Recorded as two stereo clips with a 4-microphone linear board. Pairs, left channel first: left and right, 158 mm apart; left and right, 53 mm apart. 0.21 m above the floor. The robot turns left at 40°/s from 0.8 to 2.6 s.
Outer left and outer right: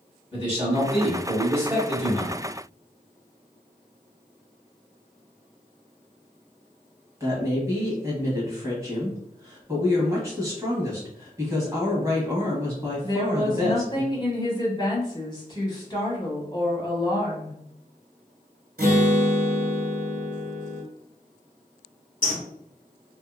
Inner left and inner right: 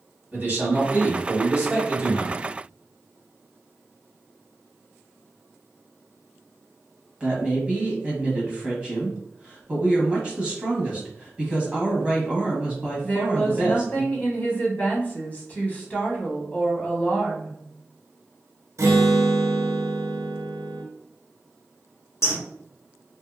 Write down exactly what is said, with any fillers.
Men det shall not be, for we respect it too much. That may be, admitted Fred Jim, but we are much the strongest, because our right arm was by there far was the best. Nothing in his advances to startle or alarm.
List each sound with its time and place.
0.3 s a man speaking: 20° right (ahead or behind), 1.6 m; by 2.4 s 10° right (ahead or behind), 1.6 m
7.2 s a woman speaking: 20° right (ahead or behind), 1.0 m
13.0 s a woman speaking: 30° left (ahead or behind), 1.1 m
18.8 s a guitar: 75° right (ahead or behind), 1.0 m
22.2 s a bird: 60° left (ahead or behind), 0.9 m